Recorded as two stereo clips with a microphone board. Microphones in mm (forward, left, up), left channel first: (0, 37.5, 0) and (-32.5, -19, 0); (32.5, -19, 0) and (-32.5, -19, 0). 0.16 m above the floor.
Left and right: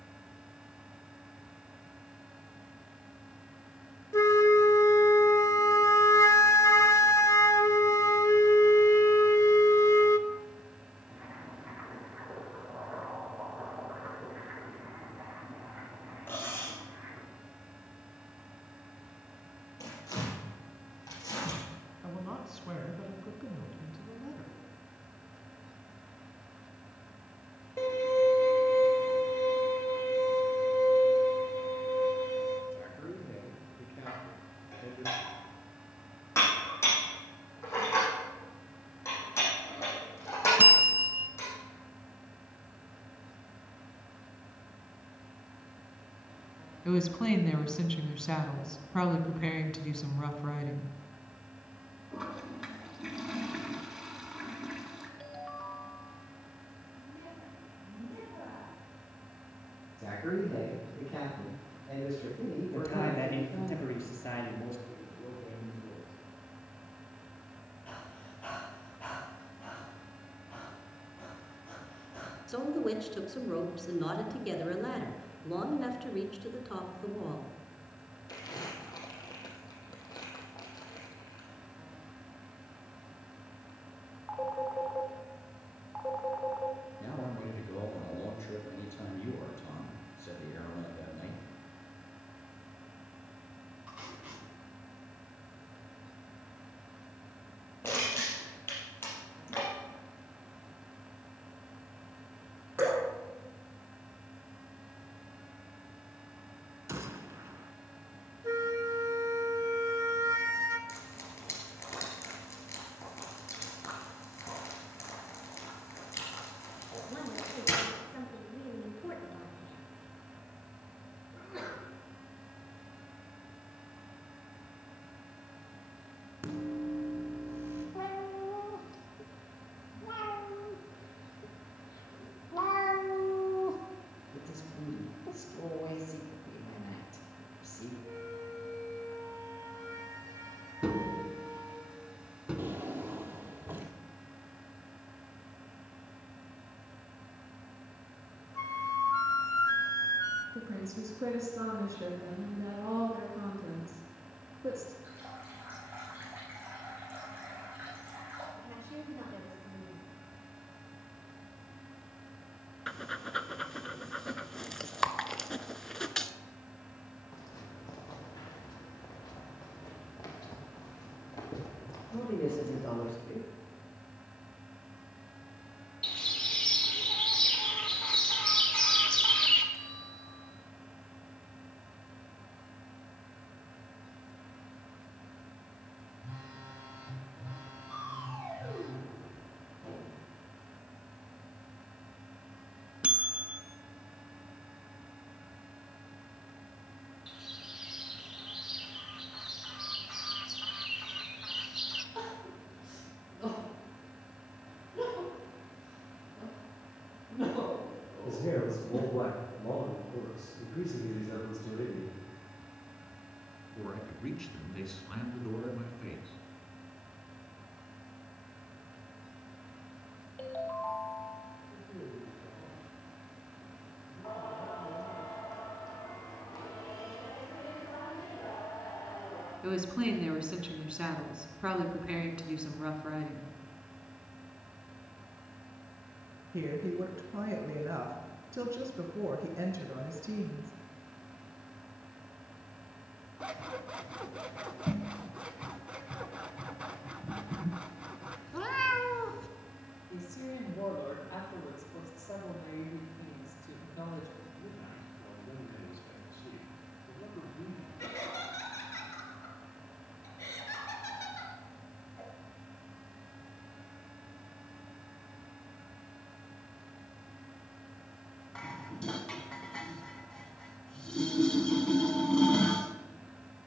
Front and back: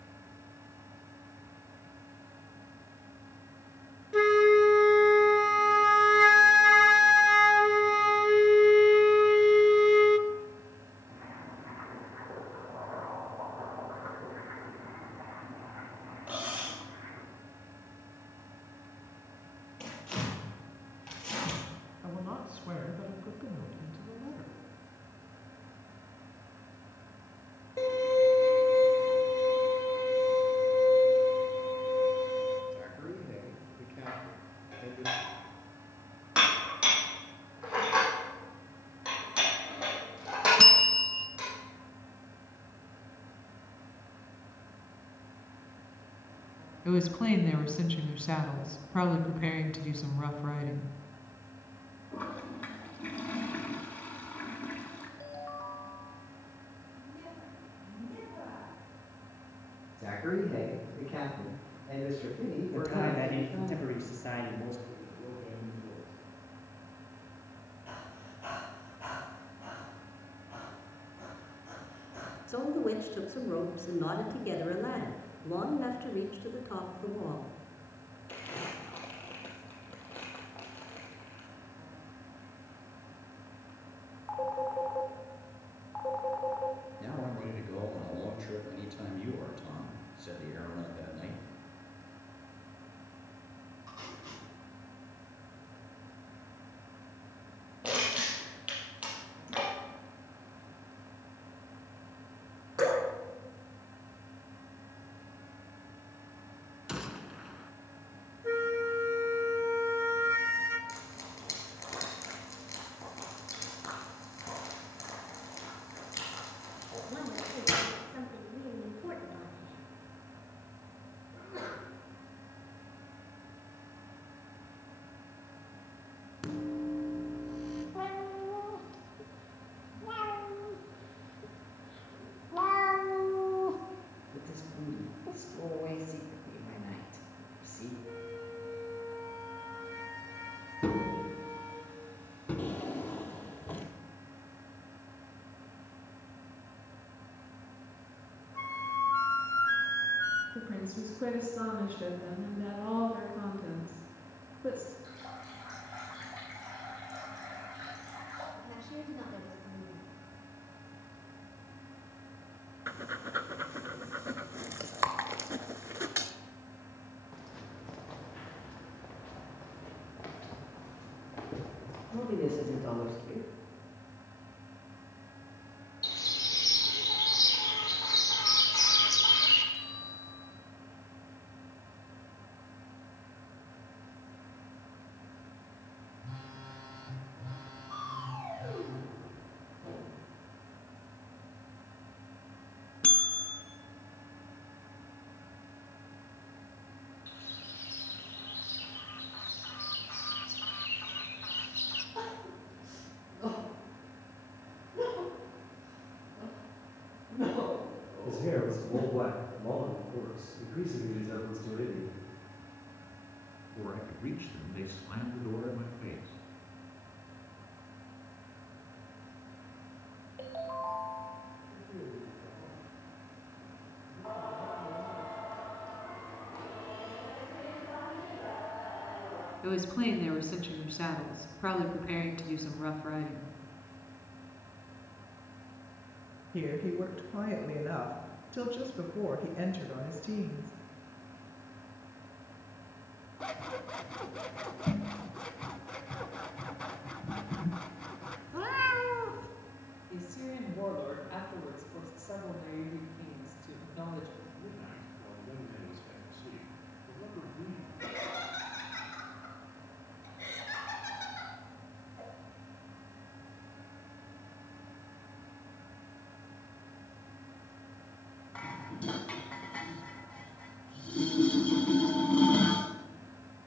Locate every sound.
4.1 s a flute: 95° left, 0.5 m
11.1 s boiling: 170° left, 6 m
16.3 s cutlery clinking: 115° left, 2.5 m
19.8 s tearing paper: 75° left, 3 m
22.0 s a woman speaking: 170° left, 1.4 m
27.8 s a violin: 25° left, 1.3 m
32.7 s a man speaking: 110° left, 2.5 m
34.1 s dishes clattering: 105° left, 5 m
40.6 s a bell: 80° right, 1.0 m
46.9 s a woman speaking: 5° left, 1.0 m
52.1 s a toilet flushing: 40° right, 1.6 m
55.2 s a ringtone: 15° right, 1.5 m
57.0 s a woman speaking: 140° right, 5 m
60.0 s a man speaking: 145° left, 6.5 m
62.7 s a man speaking: 35° left, 2.5 m
64.9 s a man speaking: 75° left, 3.5 m
67.9 s breathing: 130° left, 2.5 m
72.5 s a woman speaking: 25° right, 1.5 m
78.3 s crumpling: 60° left, 2.0 m
84.3 s a phone ringing: 60° right, 1.2 m
87.0 s a man speaking: 100° left, 3 m
93.9 s tape being pulled: 165° left, 7 m
97.8 s crushing: 110° left, 4 m
102.8 s dripping: 175° right, 5.5 m
106.9 s a gunshot: 105° right, 0.8 m
108.4 s a flute: 140° right, 1.0 m
110.9 s frying: 30° left, 3.5 m
117.1 s a woman speaking: 125° left, 2.5 m
121.3 s a sneeze: 160° left, 3.5 m
126.4 s a microwave: 90° right, 1.6 m
128.0 s a cat meowing: 75° left, 1.5 m
134.3 s a man speaking: 60° left, 3 m
138.0 s a flute: 150° right, 4 m
140.8 s tapping: 55° right, 0.6 m
142.6 s a drawer: 60° right, 1.1 m
148.6 s a flute: 40° left, 0.7 m
150.6 s a woman speaking: 125° right, 2.5 m
155.0 s a running tap: straight behind, 7 m
158.6 s a woman speaking: 165° right, 3.5 m
162.9 s breathing: 145° left, 0.5 m
167.3 s footsteps: 85° left, 2.5 m; by 173.1 s 50° left, 5 m
172.1 s a man speaking: 120° left, 4 m
176.0 s a bird: 10° right, 1.3 m
179.7 s a bell: 155° right, 4 m
186.2 s a phone buzzing: 175° left, 7.5 m
187.9 s crushing: 150° left, 7 m
193.0 s a bell: 60° right, 1.0 m
197.3 s a bird: 35° right, 0.7 m
202.2 s crying: 155° left, 5.5 m
208.2 s a man speaking: 70° left, 3.5 m
213.8 s a man speaking: 20° right, 1.6 m
220.4 s a ringtone: 130° left, 1.8 m
221.7 s a man speaking: 135° left, 7.5 m
224.2 s singing: 75° left, 3.5 m
229.6 s a woman speaking: 55° right, 1.4 m
236.5 s a woman speaking: 135° right, 1.7 m
243.4 s scissors: 60° right, 0.7 m
248.5 s a cat meowing: 135° left, 1.0 m
250.1 s a woman speaking: 45° left, 3.5 m
254.4 s a man speaking: 50° left, 4.5 m
258.0 s laughter: 45° left, 3 m
262.2 s a whoosh: 130° left, 3 m
268.6 s dishes clattering: 10° left, 0.7 m